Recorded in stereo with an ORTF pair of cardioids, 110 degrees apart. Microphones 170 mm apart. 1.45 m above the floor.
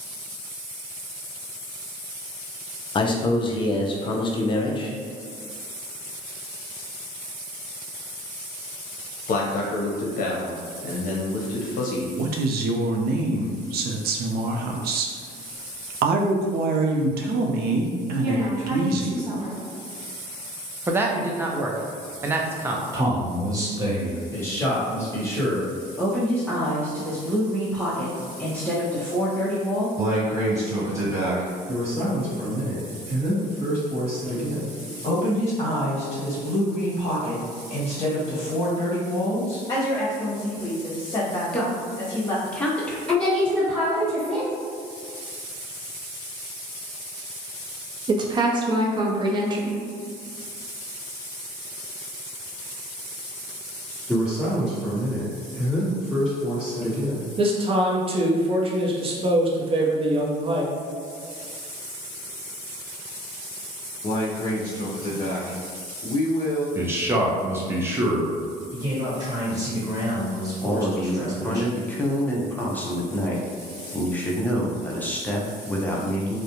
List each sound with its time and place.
3.0 s a man speaking: 30° left, 0.5 m
9.3 s a man speaking: 55° left, 0.8 m
12.2 s a woman speaking: 70° right, 0.5 m
18.2 s a woman speaking: 20° right, 1.6 m
20.9 s a man speaking: 15° right, 0.5 m
22.9 s a man speaking: 20° right, 1.1 m
24.3 s a man speaking: 15° left, 1.3 m
26.0 s a woman speaking: 5° left, 0.6 m
30.0 s a man speaking: 20° right, 1.6 m
31.7 s a man speaking: 40° right, 1.3 m
35.0 s a woman speaking: 40° left, 1.4 m
39.7 s a woman speaking: 25° left, 0.8 m
41.5 s a woman speaking: 5° left, 0.7 m
43.1 s a woman speaking: straight ahead, 1.2 m
48.1 s a woman speaking: 30° right, 0.5 m
54.1 s a man speaking: 5° right, 1.1 m
57.4 s a man speaking: 35° right, 0.6 m
64.0 s a man speaking: 25° left, 0.7 m
66.8 s a man speaking: 15° right, 0.7 m
68.7 s a man speaking: 20° right, 1.5 m
70.6 s a man speaking: 10° left, 0.6 m